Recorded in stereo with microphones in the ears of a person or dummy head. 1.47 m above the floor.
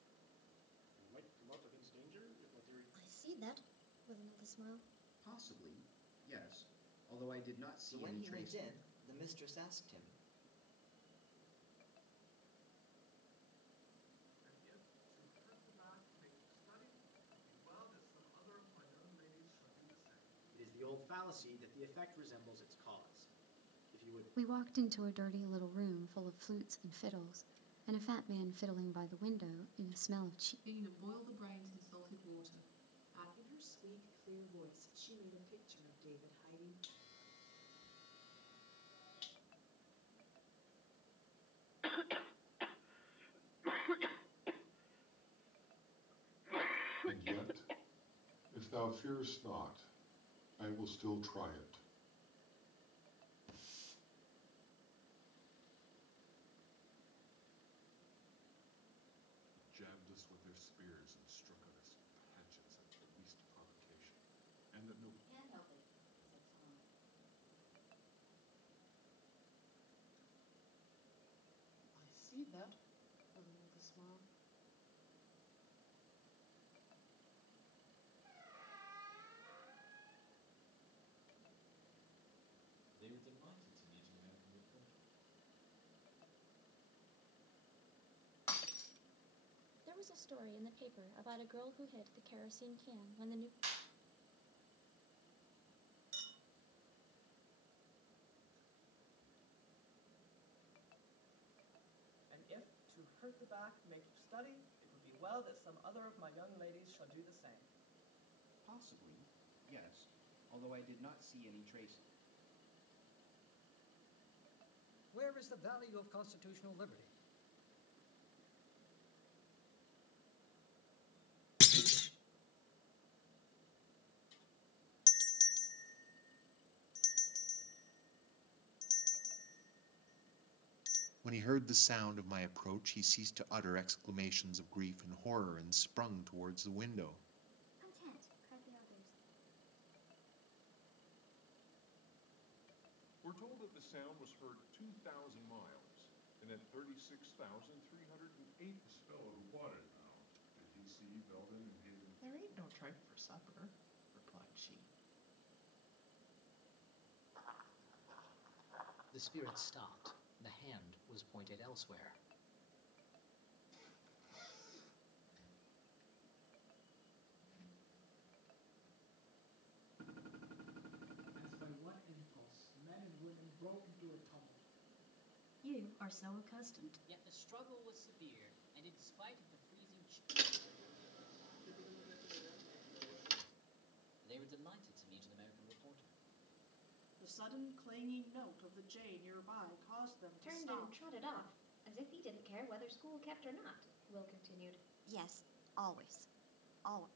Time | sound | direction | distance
1.0 | a man speaking | 40° right (ahead or behind) | 4 m
2.9 | a woman speaking | 70° right (ahead or behind) | 1.4 m
5.2 | a man speaking | 15° left (ahead or behind) | 6.5 m
7.9 | a man speaking | 40° right (ahead or behind) | 5 m
14.4 | a woman speaking | 80° right | 9.5 m
20.5 | a man speaking | 80° right | 4 m
24.4 | a woman speaking | 70° right (ahead or behind) | 0.6 m
30.6 | a woman speaking | 70° right (ahead or behind) | 5.5 m
33.4 | a woman speaking | 90° right | 9 m
36.8 | a buzzer | 40° left (ahead or behind) | 1.9 m
41.8 | a cough | 5° left (ahead or behind) | 0.8 m
47.1 | a man speaking | 10° right (ahead or behind) | 9.5 m
53.5 | a hiss | 45° right (ahead or behind) | 5.5 m
59.5 | a man speaking | 85° right | 3 m
65.3 | a woman speaking | 45° right (ahead or behind) | 8.5 m
72.0 | a woman speaking | 10° left (ahead or behind) | 3 m
78.2 | a squeak | 15° right (ahead or behind) | 1.8 m
82.9 | a man speaking | 40° right (ahead or behind) | 6 m
88.5 | breaking glass | 10° left (ahead or behind) | 6 m
89.9 | a woman speaking | 30° right (ahead or behind) | 0.8 m
93.6 | a clap | 45° right (ahead or behind) | 4.5 m
96.1 | a clink | 50° right (ahead or behind) | 3 m
102.3 | a woman speaking | 30° right (ahead or behind) | 1.7 m
108.6 | a man speaking | 35° right (ahead or behind) | 2 m
115.1 | a man speaking | 70° left (ahead or behind) | 1.1 m
121.6 | a clunk | 55° left (ahead or behind) | 0.6 m
125.1 | a doorbell | 20° left (ahead or behind) | 1.2 m
131.2 | a man speaking | 55° right (ahead or behind) | 0.5 m
137.8 | a woman speaking | 70° right (ahead or behind) | 2.5 m
143.2 | a man speaking | 50° left (ahead or behind) | 1.4 m
148.8 | a man speaking | 70° right (ahead or behind) | 9 m
152.2 | a woman speaking | 15° right (ahead or behind) | 2 m
157.3 | running footsteps | 30° right (ahead or behind) | 4 m
159.1 | a man speaking | 20° left (ahead or behind) | 1.2 m
163.7 | a zipper | 5° right (ahead or behind) | 8 m
165.3 | a squeak | 10° right (ahead or behind) | 6.5 m
170.0 | a gunshot | 90° right | 4 m
171.4 | a man speaking | 75° right (ahead or behind) | 3 m
175.6 | a woman speaking | 10° right (ahead or behind) | 3 m
177.1 | a man speaking | 30° right (ahead or behind) | 3 m
180.3 | dishes clattering | 45° right (ahead or behind) | 2.0 m
184.2 | a man speaking | 35° right (ahead or behind) | 2.5 m
187.2 | a woman speaking | 70° right (ahead or behind) | 3 m
190.4 | a woman speaking | 10° right (ahead or behind) | 5.5 m
195.1 | a woman speaking | 70° right (ahead or behind) | 0.6 m